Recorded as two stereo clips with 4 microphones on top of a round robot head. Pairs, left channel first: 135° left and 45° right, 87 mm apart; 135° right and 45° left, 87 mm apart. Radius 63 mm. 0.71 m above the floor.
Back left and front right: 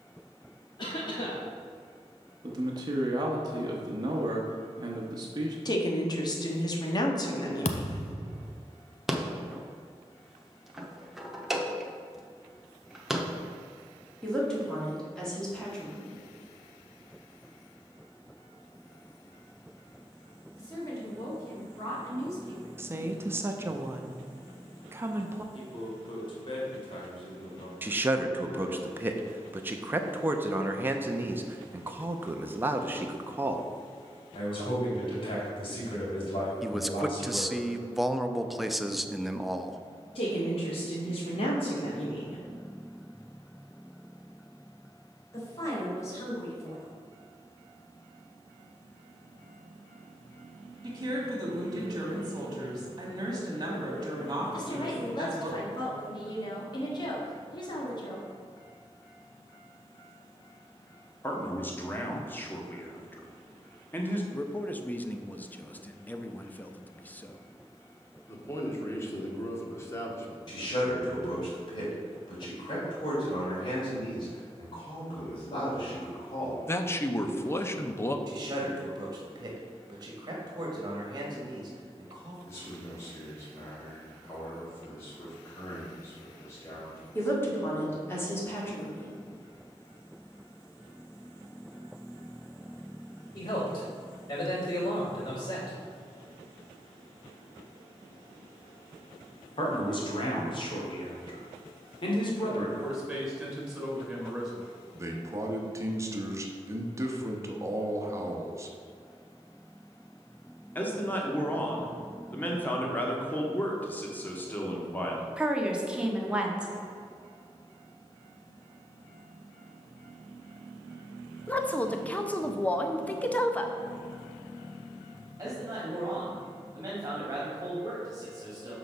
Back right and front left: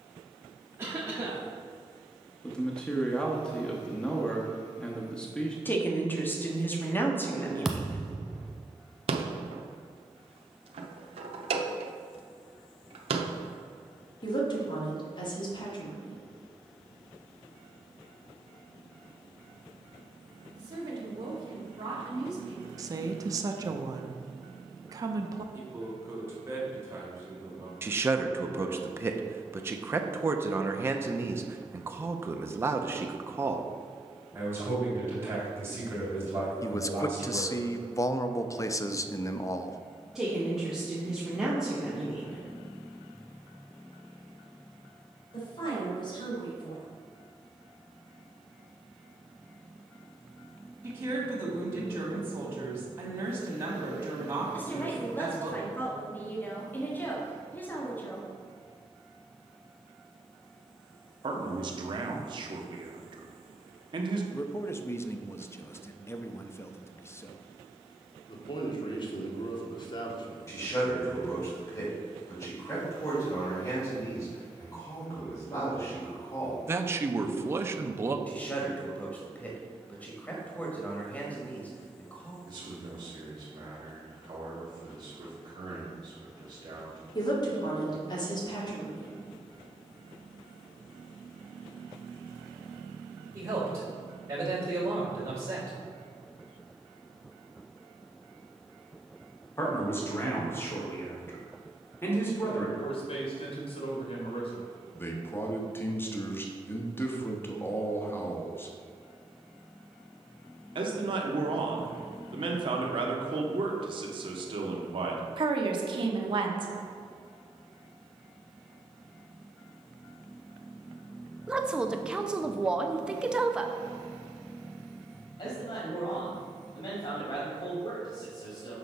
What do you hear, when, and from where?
0.8 s a cough: 110° left, 1.4 m
2.4 s a man speaking: 55° right, 0.9 m
5.7 s a woman speaking: 160° left, 1.3 m
7.7 s a thud: 130° left, 0.8 m
9.1 s a rattle: 40° left, 0.9 m
14.2 s a woman speaking: 145° right, 2 m
20.6 s a woman speaking: 80° left, 1.9 m
22.8 s a woman speaking: 10° left, 0.7 m
25.5 s a man speaking: 105° left, 2.5 m
27.8 s a man speaking: 5° left, 0.6 m
34.4 s a man speaking: 110° left, 2.5 m
36.6 s a man speaking: 135° right, 0.5 m
40.1 s a woman speaking: 130° left, 1.6 m
45.3 s a woman speaking: 170° right, 3 m
50.8 s a woman speaking: 5° right, 1.8 m
54.5 s a woman speaking: 160° left, 1.4 m
61.2 s a man speaking: 70° left, 1.2 m
64.3 s a man speaking: 170° right, 0.6 m
68.3 s a man speaking: 165° right, 1.4 m
70.5 s a man speaking: 175° left, 3 m
76.7 s a man speaking: 90° left, 0.7 m
78.3 s a man speaking: 65° right, 1.4 m
82.5 s a man speaking: 75° left, 1.7 m
87.2 s a woman speaking: 165° right, 2 m
93.3 s a man speaking: 100° left, 2.5 m
99.6 s a man speaking: 160° left, 1.9 m
102.8 s a man speaking: 130° right, 2.5 m
104.9 s a man speaking: 80° right, 1.0 m
110.8 s a man speaking: 65° left, 1.4 m
115.4 s a woman speaking: 30° left, 1.2 m
121.5 s a woman speaking: 105° left, 0.6 m
125.4 s a man speaking: 105° right, 1.6 m